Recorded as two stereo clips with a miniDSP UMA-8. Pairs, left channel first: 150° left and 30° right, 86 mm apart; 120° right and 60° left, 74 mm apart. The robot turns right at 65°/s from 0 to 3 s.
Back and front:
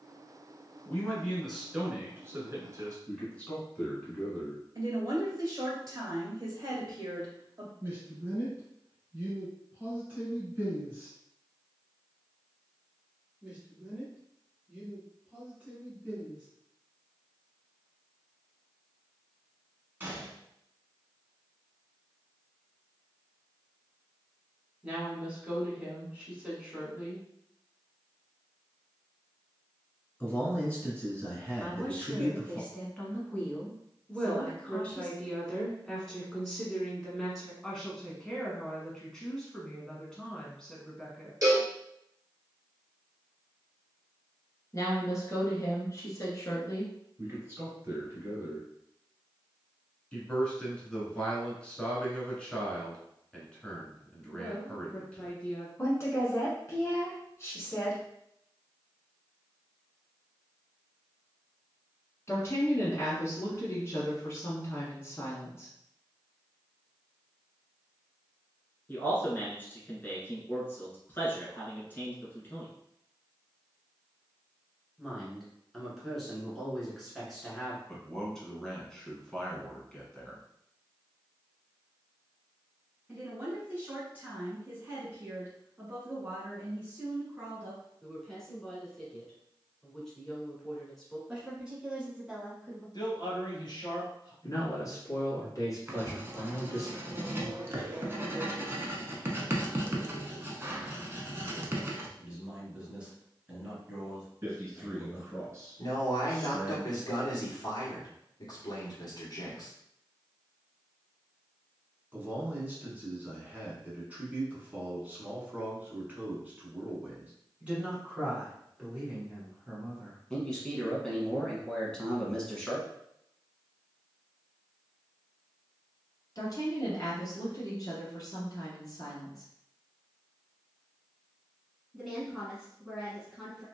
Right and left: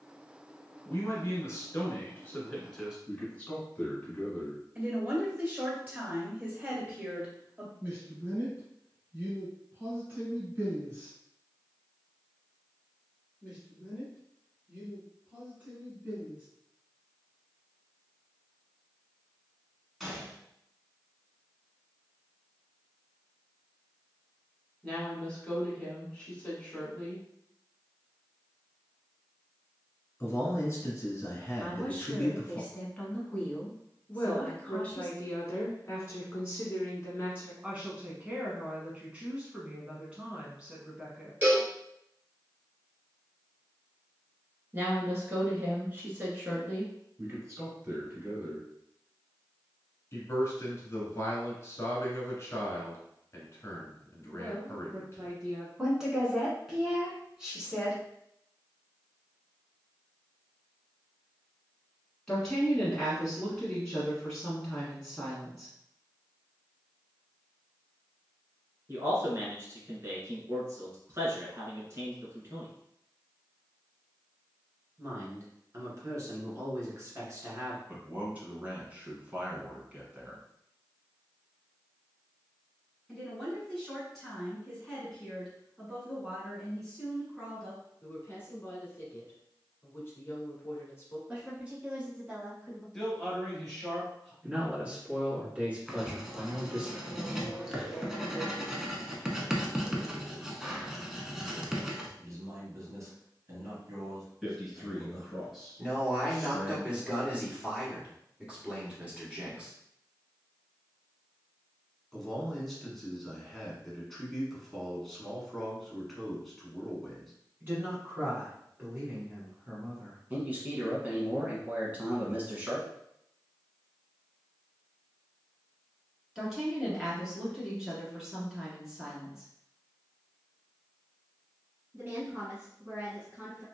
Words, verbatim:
We might be in the Stone Age, said the hypnotist. We could stop there together. And in a wonderfully short time his head appeared. A Mister Bennet, you look positively bilious. Mister Bennet, you look positively bilious. "Now I must go to him," she said shortly. Of all instances I I had of was sure attribute the that they fall stepped on the wheel, so I "Well," replied cautiously the other, "after considering the matter—" "I shall take care how I let you choose for me another time," said Rebecca. "Now I must go to him," she said shortly. We could stop there together. She burst into the violent sobbing of a child, and turned and ran "Well," hurriedly to replied the other. "Want the Gazette, Pierre?" she said. D'Artagnan and Athos looked at each other for some time in silence. He also managed to convey King Orgzild's pleasure at having obtained the plutonium. Mind, I'm a person who always expects to have— But woe to the ranch should Firewater get there. And in a wonderfully short time his head appeared above the water, and he soon crawled up. We were passing by the thicket, of which the young reporter had spoken. But for particulars, Isabella could wait. Still uttering his sharp— Do not let us spoil our day's pleasure by more discipline. It is my business, and not yours. fifty-three across. No, I knocked up his gun as he fired, explained Mister Jenks. Of all instances I had that attribute the fall of small frogs or toads to whirlwinds. She did not cry, believing him her mother. Can't you speed her up any more? Inquired Tom of Mister Sharp. D'Artagnan and Athos looked at each other for some time in silence. The man promised, whereat his confrère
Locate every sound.
0.8 s a man speaking: 160° right, 1.3 m; by 3.0 s 25° right, 1.3 m
3.1 s a man speaking: 155° right, 1.7 m
4.8 s a woman speaking: 5° left, 1.7 m
7.8 s a man speaking: 20° left, 2.0 m
13.4 s a man speaking: 20° left, 1.8 m
20.0 s a gunshot: 35° right, 1.2 m
24.8 s a woman speaking: 80° right, 1.5 m
30.2 s a man speaking: 150° right, 1.6 m
31.6 s a woman speaking: 160° right, 1.1 m
34.1 s a woman speaking: 120° right, 1.2 m
37.6 s a woman speaking: 90° left, 1.0 m
41.4 s a cowbell: 10° left, 1.5 m
44.7 s a woman speaking: 115° left, 1.6 m
47.2 s a man speaking: 25° left, 1.7 m
50.1 s a man speaking: 140° right, 1.4 m
54.3 s a woman speaking: 80° left, 1.8 m
55.8 s a woman speaking: 140° left, 1.6 m
62.3 s a woman speaking: 165° left, 1.2 m
68.9 s a man speaking: 95° left, 1.5 m
75.0 s a woman speaking: 65° left, 1.8 m
77.9 s a man speaking: 80° left, 1.1 m
83.1 s a woman speaking: 30° right, 1.6 m
88.0 s a woman speaking: 125° right, 1.4 m
91.3 s a woman speaking: 30° left, 1.1 m
92.9 s a man speaking: 155° left, 1.8 m
94.4 s a man speaking: 125° left, 1.8 m
95.9 s writing: 15° right, 0.7 m
102.2 s a man speaking: 45° left, 1.9 m
104.4 s a man speaking: 25° right, 1.7 m
105.8 s a man speaking: 135° left, 1.8 m
112.1 s a man speaking: 40° right, 1.1 m
117.6 s a man speaking: 30° left, 1.9 m
120.3 s a man speaking: 85° left, 1.1 m
126.3 s a woman speaking: 140° left, 1.7 m
131.9 s a woman speaking: 60° left, 1.2 m